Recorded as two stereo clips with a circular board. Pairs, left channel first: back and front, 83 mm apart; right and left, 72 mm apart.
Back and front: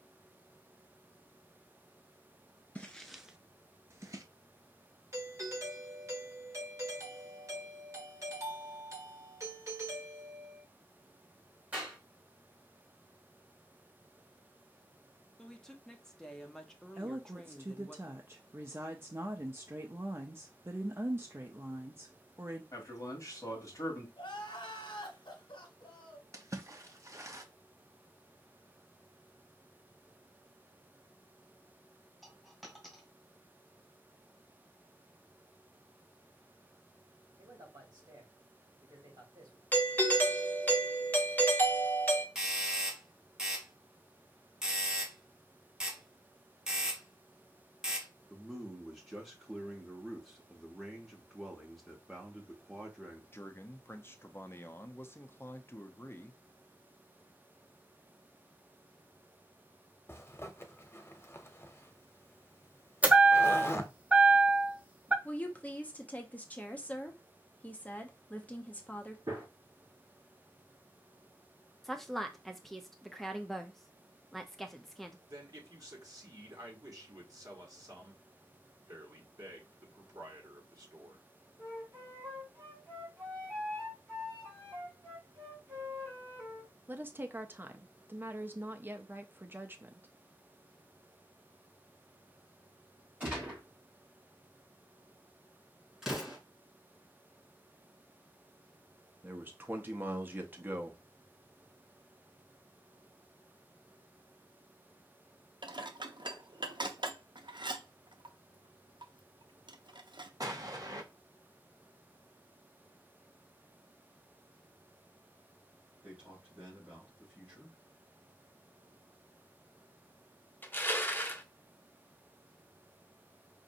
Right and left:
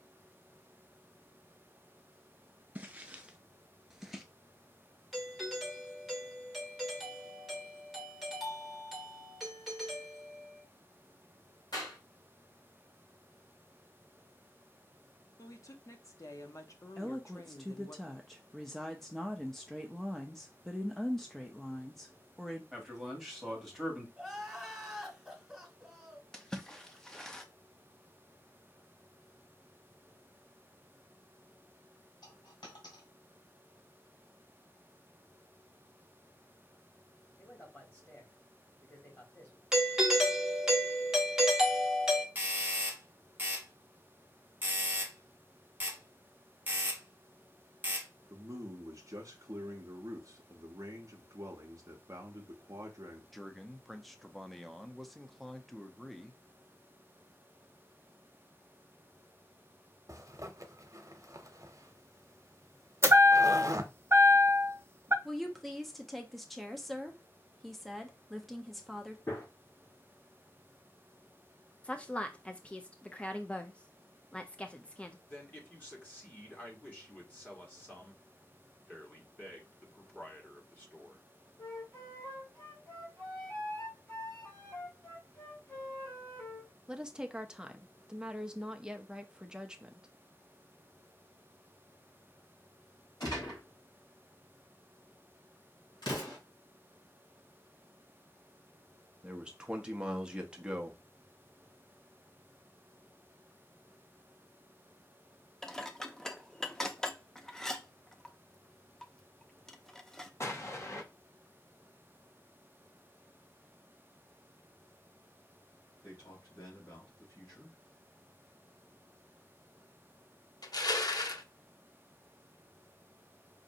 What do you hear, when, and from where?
2.8 s footsteps: 125° left, 0.6 m; by 4.2 s 5° left, 0.8 m
5.1 s a doorbell: straight ahead, 1.2 m
11.7 s a clap: 70° right, 2.5 m
15.4 s a woman speaking: 100° right, 0.8 m
17.0 s a woman speaking: 10° right, 0.6 m
22.7 s a man speaking: 175° right, 1.5 m
24.2 s crying: straight behind, 1.1 m
26.3 s a splash: 15° right, 0.7 m
32.2 s a dropped coin: 90° right, 1.1 m
37.4 s a man speaking: 30° right, 1.9 m
39.7 s a doorbell: 165° left, 0.9 m
42.4 s a doorbell: 75° left, 1.1 m
48.3 s a man speaking: 90° left, 0.7 m
53.3 s a man speaking: 175° right, 0.5 m
60.1 s a zipper: 125° left, 0.6 m
63.0 s a chime: 60° left, 0.7 m
65.2 s a woman speaking: 170° right, 0.6 m
69.3 s a gunshot: 40° right, 3.5 m
71.8 s a woman speaking: 105° right, 0.5 m
75.3 s a man speaking: 30° right, 1.4 m
81.6 s a flute: 50° right, 3.5 m
86.9 s a woman speaking: 20° left, 0.5 m
93.2 s a gunshot: 70° right, 3 m
96.0 s an explosion: 80° right, 3 m
99.2 s a man speaking: 25° left, 0.7 m
105.6 s dishes clattering: 10° right, 0.5 m
110.4 s an explosion: 40° right, 0.9 m
116.0 s a man speaking: 70° right, 3.5 m
120.6 s crushing: 115° right, 0.6 m